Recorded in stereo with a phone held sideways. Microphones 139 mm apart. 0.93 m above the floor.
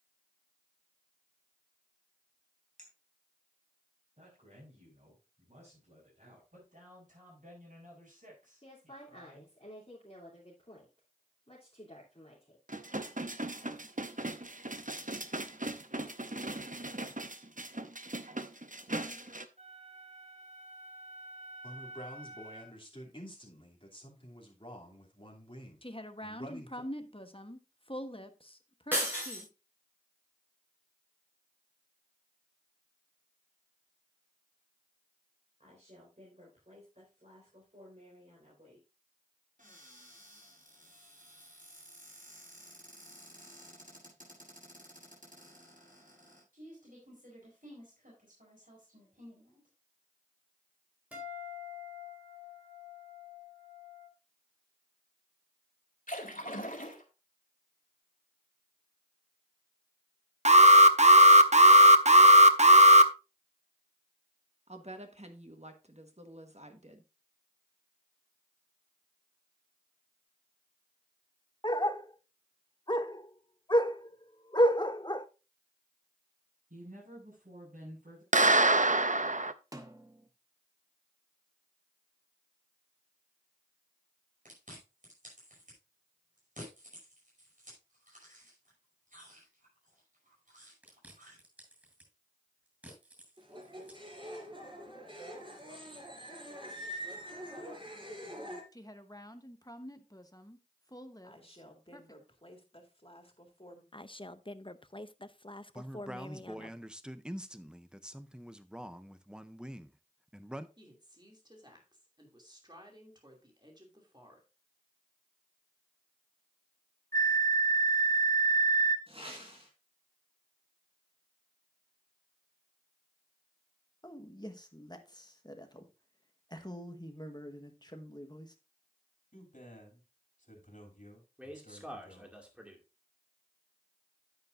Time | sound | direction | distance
2.8 | a clink | 65° right (ahead or behind) | 3.5 m
4.2 | a man speaking | 55° right (ahead or behind) | 6 m
6.5 | a man speaking | 70° right (ahead or behind) | 8 m
8.6 | a woman speaking | 45° left (ahead or behind) | 3 m
12.7 | dishes clattering | 70° right (ahead or behind) | 0.7 m
19.6 | a flute | 60° right (ahead or behind) | 2.5 m
21.6 | a man speaking | 40° left (ahead or behind) | 2.5 m
25.8 | a woman speaking | 40° left (ahead or behind) | 1.1 m
28.9 | breaking glass | 15° right (ahead or behind) | 5.5 m
35.6 | a woman speaking | 55° right (ahead or behind) | 4.5 m
39.6 | a cupboard door | 70° right (ahead or behind) | 8 m
46.5 | a woman speaking | 85° right | 4.5 m
51.1 | a guitar | 10° right (ahead or behind) | 4 m
56.1 | a splash | 80° left | 2 m
60.5 | an alarm | 55° right (ahead or behind) | 0.7 m
64.7 | a woman speaking | 50° right (ahead or behind) | 1.3 m
71.6 | a dog barking | 30° left (ahead or behind) | 0.6 m
76.7 | a woman speaking | 80° right | 7.5 m
78.3 | a clap | 65° right (ahead or behind) | 0.5 m
79.7 | a snare drum | 25° right (ahead or behind) | 1.0 m
84.5 | chewing | 70° right (ahead or behind) | 6 m
90.8 | chewing | 10° right (ahead or behind) | 8 m
93.4 | a squeak | 35° right (ahead or behind) | 3 m
98.7 | a woman speaking | 25° left (ahead or behind) | 1.0 m
101.2 | a woman speaking | 45° left (ahead or behind) | 1.9 m
103.9 | a woman speaking | 40° left (ahead or behind) | 0.6 m
105.8 | a man speaking | 5° right (ahead or behind) | 0.6 m
110.8 | a woman speaking | 30° right (ahead or behind) | 2.5 m
117.1 | a flute | 25° left (ahead or behind) | 1.3 m
119.1 | a whoosh | 45° right (ahead or behind) | 4 m
124.0 | a man speaking | 30° left (ahead or behind) | 1.3 m
129.3 | a man speaking | 70° left (ahead or behind) | 2.5 m
131.4 | a man speaking | 10° right (ahead or behind) | 2.5 m